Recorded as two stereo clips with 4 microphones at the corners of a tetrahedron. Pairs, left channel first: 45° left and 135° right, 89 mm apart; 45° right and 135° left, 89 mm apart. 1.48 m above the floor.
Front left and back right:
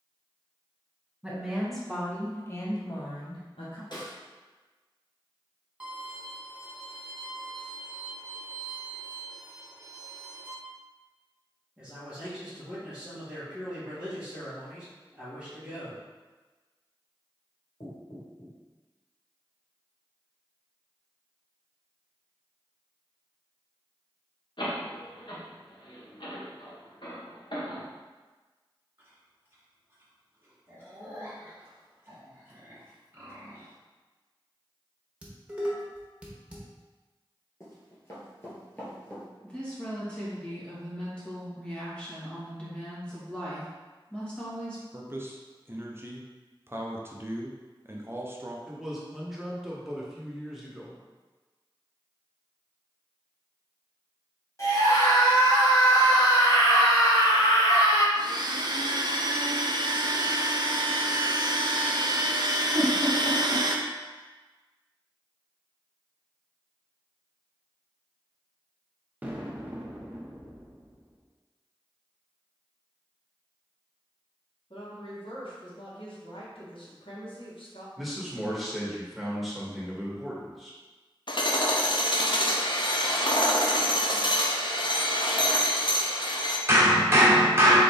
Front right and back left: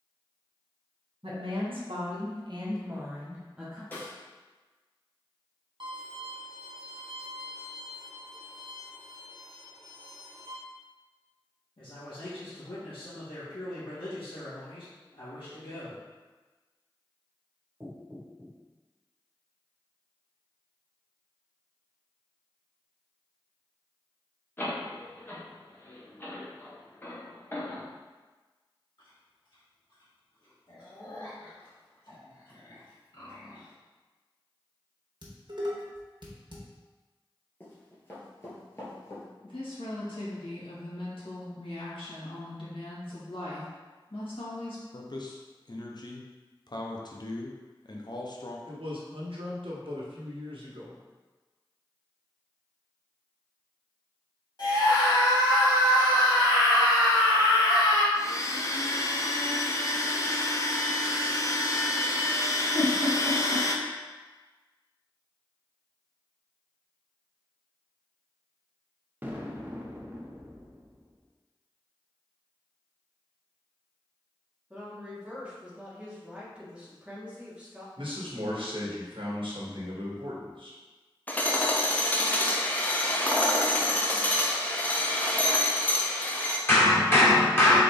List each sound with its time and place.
1.2 s a woman speaking: 145° left, 1.6 m; by 3.8 s 45° left, 1.2 m
3.9 s a snare drum: 20° left, 1.6 m
5.8 s a violin: 155° left, 0.9 m
11.8 s a man speaking: 55° right, 1.6 m
17.8 s knocking: 60° left, 1.8 m
24.6 s a door slam: 20° left, 1.2 m
29.0 s chewing: 75° right, 2.0 m
35.2 s dishes clattering: 150° left, 1.1 m
37.6 s running footsteps: 15° left, 2.0 m; by 39.2 s 30° right, 1.7 m
39.4 s a woman speaking: 35° right, 1.7 m
44.9 s a man speaking: 75° right, 0.6 m
48.7 s a man speaking: 140° left, 1.1 m
54.6 s a scream: 10° right, 2 m
58.1 s a blender: 95° right, 0.5 m
62.8 s a giggle: 150° left, 1.5 m
69.2 s an explosion: straight behind, 0.7 m
74.7 s a woman speaking: 60° left, 1.5 m
78.0 s a man speaking: 135° left, 1.3 m
81.3 s hammering: 25° left, 0.5 m
86.7 s hammering: 90° right, 1.3 m